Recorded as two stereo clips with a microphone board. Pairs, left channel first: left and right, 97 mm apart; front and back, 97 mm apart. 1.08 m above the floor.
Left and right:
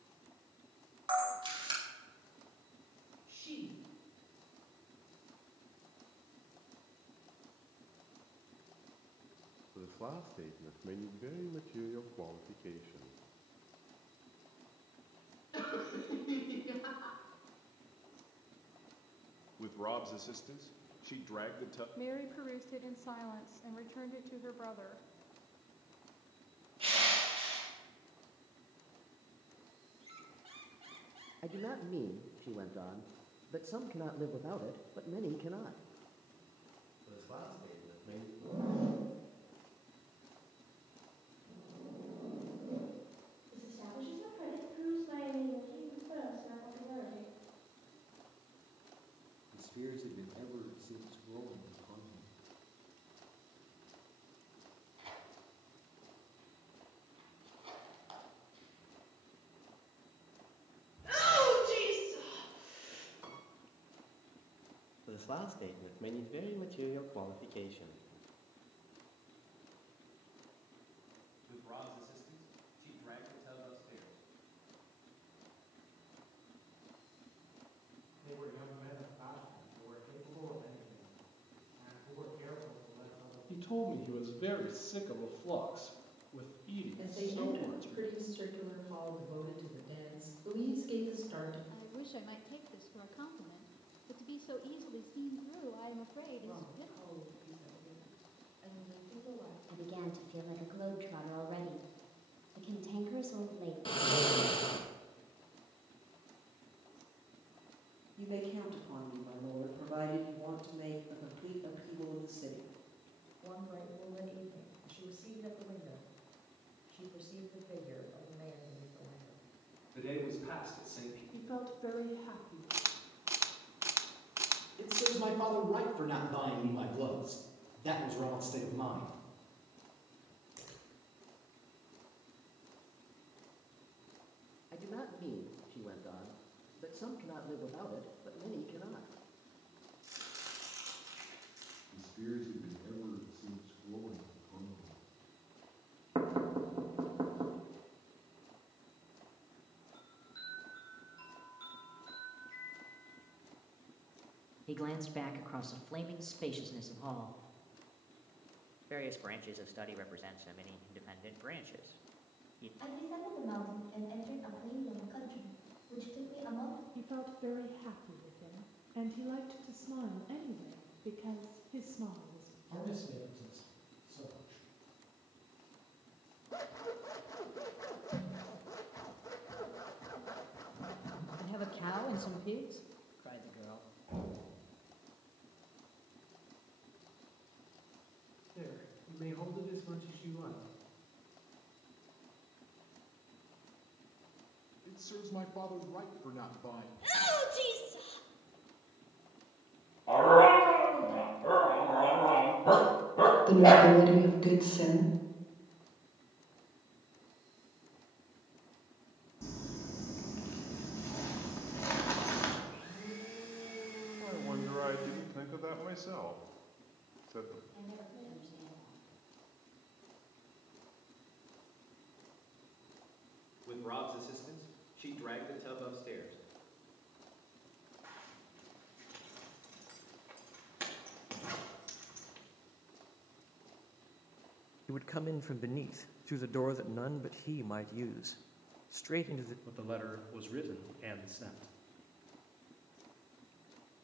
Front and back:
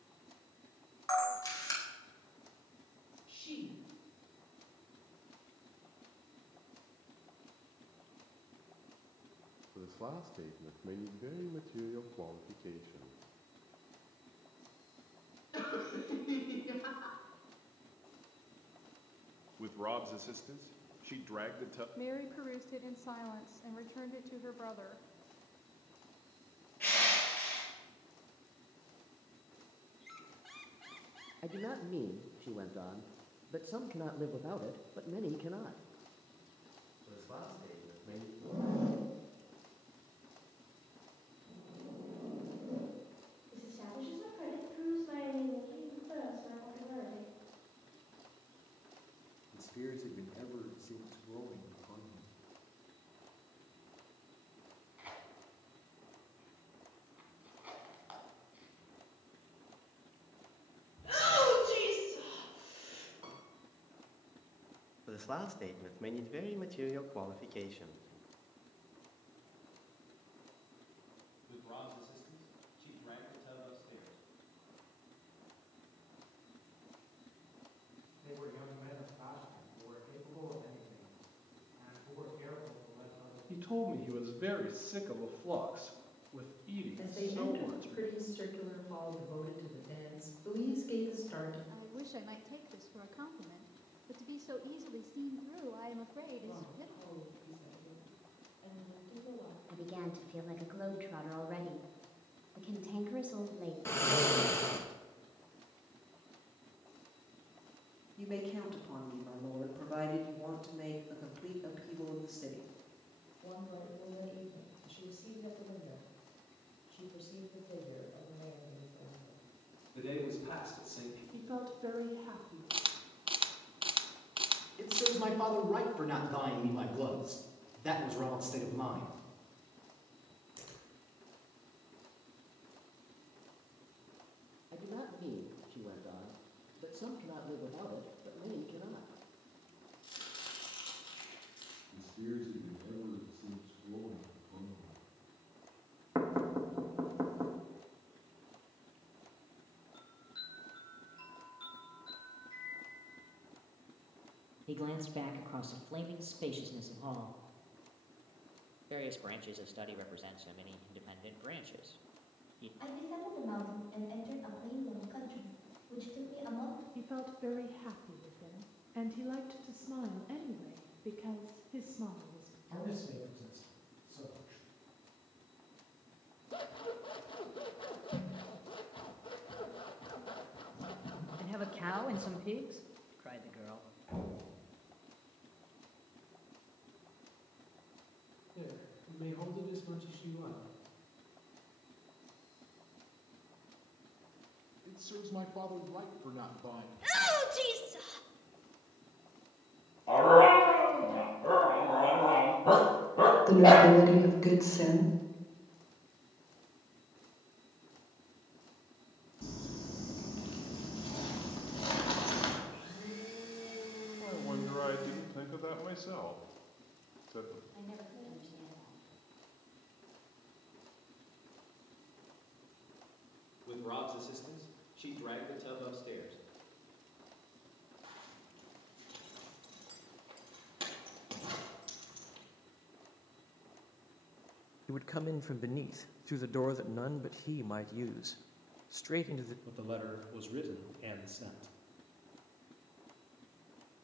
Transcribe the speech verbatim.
For this last statement, may need very material qualification. With Rob's assistance, she dragged the tub. Mary perused it in silence and returned it to her brother. I do not mean, she went on, that some cannot live without it, but many cannot. For this last statement, many... This establishes a credit proves by any looking first and popularity. His fears have been ever since growing upon him. This last statement may need very material qualification. With Rob's assistance, she dragged the tub upstairs. They were young men of passion who were capable of anything, and who were careful to let others. He told me he was very sick of a flux with eating As they so entered much. The pretty circular hall devoted to the dance, Louise gave a start. I wish I might take this for a compliment. But to be so easily seen through, I am afraid, is difficult. I began to feel like a globetrotter already. The cantankerous old lady. You may count upon me, my lord, provided you want to make a complete upheaval of the city. One bright moonlit evening, she was seated at the window. She perceived the figure of a man beneath the window. The day was passed at Saint Peter. He felt very happy. It serves my father right for not buying me my gloves. That was Ronald's state of mind. I do not mean, she went on, that some cannot live without it, but many cannot. His fears have been ever since growing upon him. He glanced back across the flaming spaciousness of hall. Various branches of study represent so many independent branches. He I descended the mountain and entered a plain young country, which took me a month. He felt very happy within, and he liked to smile anyway, because his smile was Ernest Stapleton's so much. And have a cow and some pigs? Cried the girl. There, you may hold it as much as you like. It serves my father right for not buying. Oh, Jesus! The nobility of good sin. I wonder I didn't think of that myself. Said the I never could understand that. With Rob's assistance, she dragged the tub upstairs. He would come in from beneath, through the door that none but he might use, straight into the... But the letter was written and sent.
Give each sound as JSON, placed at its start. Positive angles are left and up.
{"t": 1.1, "sound": "a camera shutter", "azimuth_deg": -55, "distance_m": 4.5}
{"t": 3.3, "sound": "a woman speaking", "azimuth_deg": -25, "distance_m": 5.0}
{"t": 9.8, "sound": "a man speaking", "azimuth_deg": -150, "distance_m": 0.7}
{"t": 15.5, "sound": "laughter", "azimuth_deg": 45, "distance_m": 4.0}
{"t": 19.6, "sound": "a man speaking", "azimuth_deg": 125, "distance_m": 1.1}
{"t": 22.0, "sound": "a woman speaking", "azimuth_deg": 45, "distance_m": 0.8}
{"t": 26.8, "sound": "crushing", "azimuth_deg": -75, "distance_m": 5.5}
{"t": 30.0, "sound": "a squeak", "azimuth_deg": -90, "distance_m": 1.8}
{"t": 31.4, "sound": "a man speaking", "azimuth_deg": -130, "distance_m": 0.7}
{"t": 37.1, "sound": "a man speaking", "azimuth_deg": -120, "distance_m": 5.5}
{"t": 38.4, "sound": "a zipper", "azimuth_deg": -125, "distance_m": 7.5}
{"t": 43.5, "sound": "a woman speaking", "azimuth_deg": -95, "distance_m": 4.5}
{"t": 49.5, "sound": "a man speaking", "azimuth_deg": -60, "distance_m": 1.9}
{"t": 55.0, "sound": "tearing paper", "azimuth_deg": -105, "distance_m": 3.0}
{"t": 61.0, "sound": "a shout", "azimuth_deg": 15, "distance_m": 4.5}
{"t": 63.2, "sound": "a piano", "azimuth_deg": -155, "distance_m": 3.0}
{"t": 65.1, "sound": "a man speaking", "azimuth_deg": 85, "distance_m": 1.2}
{"t": 71.5, "sound": "a man speaking", "azimuth_deg": -30, "distance_m": 5.0}
{"t": 78.2, "sound": "a man speaking", "azimuth_deg": -125, "distance_m": 8.5}
{"t": 83.5, "sound": "a man speaking", "azimuth_deg": 110, "distance_m": 1.4}
{"t": 87.0, "sound": "a woman speaking", "azimuth_deg": -65, "distance_m": 4.5}
{"t": 91.7, "sound": "a woman speaking", "azimuth_deg": 125, "distance_m": 1.3}
{"t": 96.4, "sound": "a woman speaking", "azimuth_deg": -15, "distance_m": 4.0}
{"t": 99.7, "sound": "a woman speaking", "azimuth_deg": -105, "distance_m": 2.0}
{"t": 103.8, "sound": "snoring", "azimuth_deg": 65, "distance_m": 1.4}
{"t": 108.2, "sound": "a woman speaking", "azimuth_deg": -90, "distance_m": 2.5}
{"t": 113.4, "sound": "a woman speaking", "azimuth_deg": -15, "distance_m": 4.5}
{"t": 119.9, "sound": "a man speaking", "azimuth_deg": 10, "distance_m": 6.5}
{"t": 121.3, "sound": "a woman speaking", "azimuth_deg": 135, "distance_m": 2.0}
{"t": 122.7, "sound": "a camera shutter", "azimuth_deg": -150, "distance_m": 0.6}
{"t": 124.8, "sound": "a man speaking", "azimuth_deg": -100, "distance_m": 3.5}
{"t": 130.6, "sound": "a finger snap", "azimuth_deg": -140, "distance_m": 7.0}
{"t": 134.7, "sound": "a man speaking", "azimuth_deg": 165, "distance_m": 1.5}
{"t": 140.0, "sound": "chopping", "azimuth_deg": -35, "distance_m": 2.0}
{"t": 141.9, "sound": "a man speaking", "azimuth_deg": -165, "distance_m": 3.0}
{"t": 146.2, "sound": "knocking", "azimuth_deg": -125, "distance_m": 1.5}
{"t": 149.9, "sound": "a chime", "azimuth_deg": 40, "distance_m": 5.5}
{"t": 154.7, "sound": "a man speaking", "azimuth_deg": 175, "distance_m": 1.3}
{"t": 158.9, "sound": "a man speaking", "azimuth_deg": -160, "distance_m": 1.0}
{"t": 162.8, "sound": "a woman speaking", "azimuth_deg": 40, "distance_m": 8.0}
{"t": 166.9, "sound": "a woman speaking", "azimuth_deg": -105, "distance_m": 1.3}
{"t": 172.7, "sound": "a man speaking", "azimuth_deg": -110, "distance_m": 7.0}
{"t": 176.5, "sound": "scissors", "azimuth_deg": 35, "distance_m": 1.0}
{"t": 181.4, "sound": "a man speaking", "azimuth_deg": 105, "distance_m": 1.4}
{"t": 184.1, "sound": "knocking", "azimuth_deg": -85, "distance_m": 7.0}
{"t": 188.6, "sound": "a man speaking", "azimuth_deg": 20, "distance_m": 3.0}
{"t": 194.8, "sound": "a man speaking", "azimuth_deg": 140, "distance_m": 1.7}
{"t": 197.0, "sound": "a shout", "azimuth_deg": 95, "distance_m": 1.3}
{"t": 200.1, "sound": "a dog barking", "azimuth_deg": 40, "distance_m": 7.0}
{"t": 203.5, "sound": "a woman speaking", "azimuth_deg": 55, "distance_m": 3.5}
{"t": 209.4, "sound": "crumpling", "azimuth_deg": 25, "distance_m": 2.5}
{"t": 212.7, "sound": "a blender", "azimuth_deg": 20, "distance_m": 4.0}
{"t": 214.2, "sound": "a man speaking", "azimuth_deg": -40, "distance_m": 1.6}
{"t": 217.7, "sound": "a woman speaking", "azimuth_deg": -90, "distance_m": 7.5}
{"t": 223.7, "sound": "a man speaking", "azimuth_deg": 20, "distance_m": 3.0}
{"t": 228.0, "sound": "a zipper", "azimuth_deg": -155, "distance_m": 2.5}
{"t": 234.9, "sound": "a man speaking", "azimuth_deg": 40, "distance_m": 0.5}
{"t": 239.7, "sound": "a man speaking", "azimuth_deg": -165, "distance_m": 1.6}